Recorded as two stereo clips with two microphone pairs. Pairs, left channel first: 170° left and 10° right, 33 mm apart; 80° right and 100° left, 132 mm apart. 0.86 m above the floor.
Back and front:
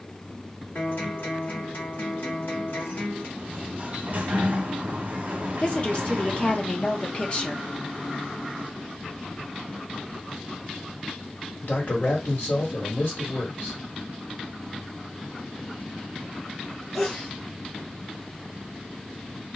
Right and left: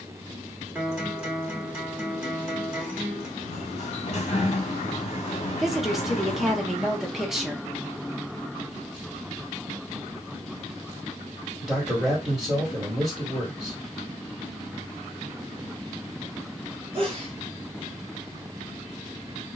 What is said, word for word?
Visitors to the Academy know the picture. The doctor wrapped himself in a mist of words.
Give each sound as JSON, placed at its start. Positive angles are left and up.
{"t": 0.8, "sound": "a guitar", "azimuth_deg": 180, "distance_m": 1.7}
{"t": 3.4, "sound": "a sliding door", "azimuth_deg": -50, "distance_m": 0.9}
{"t": 5.6, "sound": "a woman speaking", "azimuth_deg": -175, "distance_m": 1.0}
{"t": 11.6, "sound": "a man speaking", "azimuth_deg": -175, "distance_m": 1.9}
{"t": 16.9, "sound": "a sneeze", "azimuth_deg": 90, "distance_m": 1.0}